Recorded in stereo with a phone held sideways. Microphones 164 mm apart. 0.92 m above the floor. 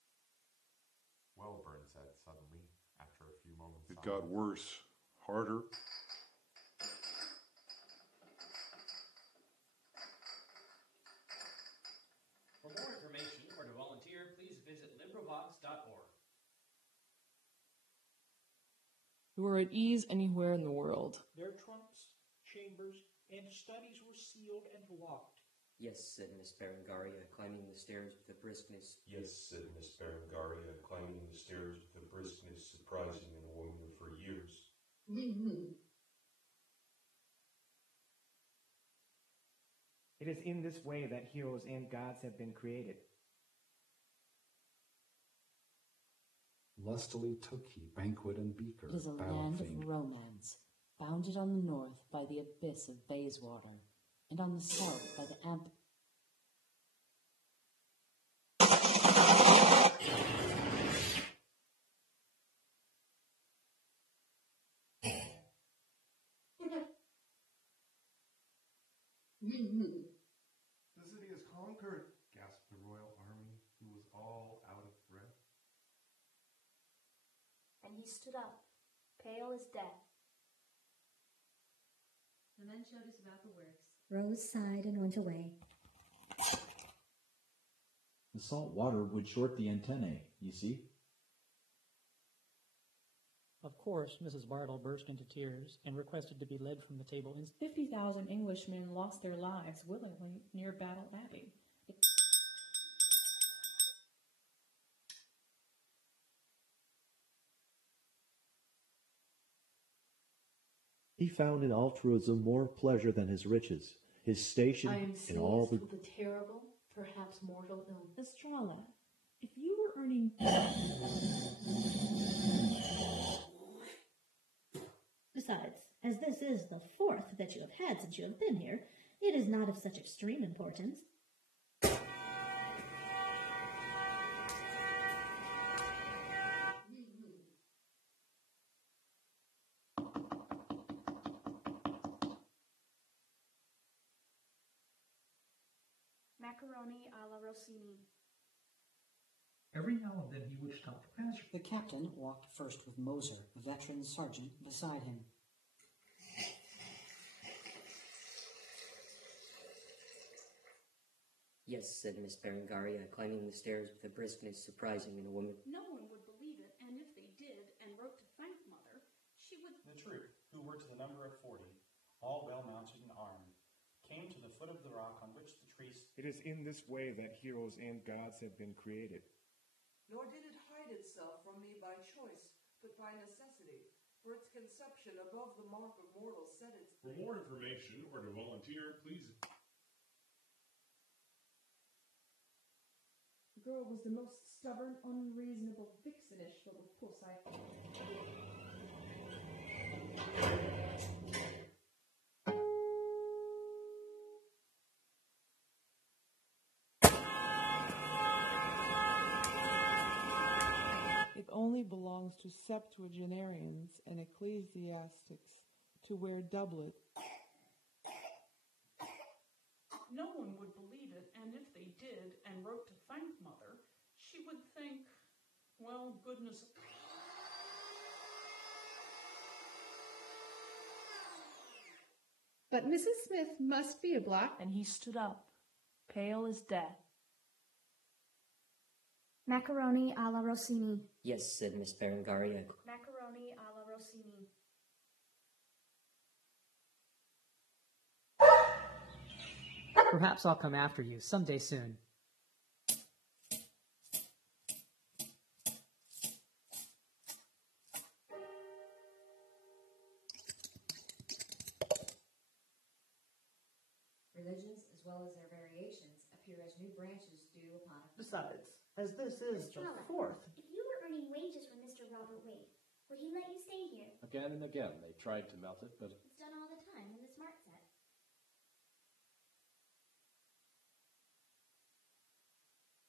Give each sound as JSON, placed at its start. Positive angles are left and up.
{"t": 1.4, "sound": "a man speaking", "side_deg": 20, "distance_m": 3.0}
{"t": 3.9, "sound": "a man speaking", "side_deg": -5, "distance_m": 0.9}
{"t": 5.7, "sound": "a clink", "side_deg": 20, "distance_m": 3.5}
{"t": 12.6, "sound": "a man speaking", "side_deg": 80, "distance_m": 6.5}
{"t": 19.4, "sound": "a woman speaking", "side_deg": -40, "distance_m": 0.6}
{"t": 21.3, "sound": "a man speaking", "side_deg": 45, "distance_m": 2.5}
{"t": 25.8, "sound": "a man speaking", "side_deg": 65, "distance_m": 2.0}
{"t": 29.1, "sound": "a man speaking", "side_deg": 45, "distance_m": 5.0}
{"t": 35.1, "sound": "laughter", "side_deg": 20, "distance_m": 3.5}
{"t": 40.2, "sound": "a man speaking", "side_deg": 5, "distance_m": 1.3}
{"t": 46.8, "sound": "a man speaking", "side_deg": 5, "distance_m": 2.0}
{"t": 48.9, "sound": "a woman speaking", "side_deg": 35, "distance_m": 1.3}
{"t": 54.7, "sound": "a chime", "side_deg": 40, "distance_m": 5.0}
{"t": 58.6, "sound": "sawing", "side_deg": -40, "distance_m": 0.8}
{"t": 60.0, "sound": "a whoosh", "side_deg": 50, "distance_m": 5.0}
{"t": 65.0, "sound": "a clunk", "side_deg": -55, "distance_m": 1.8}
{"t": 66.6, "sound": "a giggle", "side_deg": 35, "distance_m": 9.0}
{"t": 69.4, "sound": "laughter", "side_deg": 80, "distance_m": 2.0}
{"t": 71.0, "sound": "a man speaking", "side_deg": 65, "distance_m": 7.0}
{"t": 77.8, "sound": "a woman speaking", "side_deg": 20, "distance_m": 3.0}
{"t": 82.6, "sound": "a woman speaking", "side_deg": 70, "distance_m": 9.0}
{"t": 84.1, "sound": "a woman speaking", "side_deg": -65, "distance_m": 1.6}
{"t": 85.6, "sound": "a zipper", "side_deg": 45, "distance_m": 1.2}
{"t": 88.3, "sound": "a man speaking", "side_deg": 35, "distance_m": 1.3}
{"t": 93.6, "sound": "a man speaking", "side_deg": -30, "distance_m": 0.7}
{"t": 97.6, "sound": "a woman speaking", "side_deg": 40, "distance_m": 1.7}
{"t": 102.0, "sound": "a bell", "side_deg": -45, "distance_m": 0.8}
{"t": 105.1, "sound": "cutlery clinking", "side_deg": 40, "distance_m": 4.0}
{"t": 111.2, "sound": "a man speaking", "side_deg": -50, "distance_m": 0.5}
{"t": 114.8, "sound": "a woman speaking", "side_deg": 50, "distance_m": 4.5}
{"t": 118.2, "sound": "a woman speaking", "side_deg": 50, "distance_m": 1.0}
{"t": 120.4, "sound": "snoring", "side_deg": 45, "distance_m": 3.0}
{"t": 123.5, "sound": "throat clearing", "side_deg": 45, "distance_m": 4.5}
{"t": 125.3, "sound": "a woman speaking", "side_deg": -50, "distance_m": 1.2}
{"t": 131.8, "sound": "an alarm", "side_deg": 70, "distance_m": 3.5}
{"t": 136.8, "sound": "laughter", "side_deg": 85, "distance_m": 6.5}
{"t": 140.0, "sound": "tapping", "side_deg": -5, "distance_m": 1.9}
{"t": 146.4, "sound": "a woman speaking", "side_deg": 0, "distance_m": 2.5}
{"t": 149.7, "sound": "a man speaking", "side_deg": 85, "distance_m": 7.0}
{"t": 151.5, "sound": "a man speaking", "side_deg": 35, "distance_m": 1.9}
{"t": 155.8, "sound": "a hiss", "side_deg": 75, "distance_m": 9.5}
{"t": 161.7, "sound": "a man speaking", "side_deg": -60, "distance_m": 1.6}
{"t": 165.7, "sound": "a woman speaking", "side_deg": 65, "distance_m": 3.0}
{"t": 169.8, "sound": "a man speaking", "side_deg": 35, "distance_m": 5.0}
{"t": 176.2, "sound": "a man speaking", "side_deg": 55, "distance_m": 1.0}
{"t": 180.1, "sound": "a woman speaking", "side_deg": 80, "distance_m": 4.5}
{"t": 187.0, "sound": "a man speaking", "side_deg": 55, "distance_m": 9.0}
{"t": 189.4, "sound": "crushing", "side_deg": 20, "distance_m": 1.2}
{"t": 193.6, "sound": "a woman speaking", "side_deg": 65, "distance_m": 1.9}
{"t": 197.5, "sound": "a sliding door", "side_deg": -45, "distance_m": 1.2}
{"t": 202.5, "sound": "a guitar", "side_deg": 20, "distance_m": 1.2}
{"t": 207.0, "sound": "an alarm", "side_deg": 15, "distance_m": 0.9}
{"t": 211.3, "sound": "a woman speaking", "side_deg": 40, "distance_m": 0.7}
{"t": 217.2, "sound": "a cough", "side_deg": 65, "distance_m": 4.0}
{"t": 220.1, "sound": "a woman speaking", "side_deg": 15, "distance_m": 4.0}
{"t": 226.8, "sound": "a blender", "side_deg": 75, "distance_m": 3.0}
{"t": 232.7, "sound": "a woman speaking", "side_deg": -65, "distance_m": 1.1}
{"t": 234.6, "sound": "a woman speaking", "side_deg": -5, "distance_m": 1.2}
{"t": 239.5, "sound": "a woman speaking", "side_deg": -20, "distance_m": 1.1}
{"t": 241.2, "sound": "a man speaking", "side_deg": -45, "distance_m": 1.2}
{"t": 242.8, "sound": "a woman speaking", "side_deg": 10, "distance_m": 3.5}
{"t": 248.4, "sound": "a dog barking", "side_deg": 40, "distance_m": 3.0}
{"t": 250.1, "sound": "a man speaking", "side_deg": -25, "distance_m": 0.6}
{"t": 252.9, "sound": "a dropped coin", "side_deg": -50, "distance_m": 1.0}
{"t": 258.3, "sound": "a piano", "side_deg": 75, "distance_m": 5.5}
{"t": 260.3, "sound": "scissors", "side_deg": -65, "distance_m": 0.6}
{"t": 264.3, "sound": "a woman speaking", "side_deg": 75, "distance_m": 6.0}
{"t": 268.2, "sound": "a woman speaking", "side_deg": 20, "distance_m": 3.0}
{"t": 269.5, "sound": "a woman speaking", "side_deg": 65, "distance_m": 5.0}
{"t": 274.2, "sound": "a man speaking", "side_deg": -30, "distance_m": 1.7}
{"t": 276.2, "sound": "a woman speaking", "side_deg": 75, "distance_m": 3.5}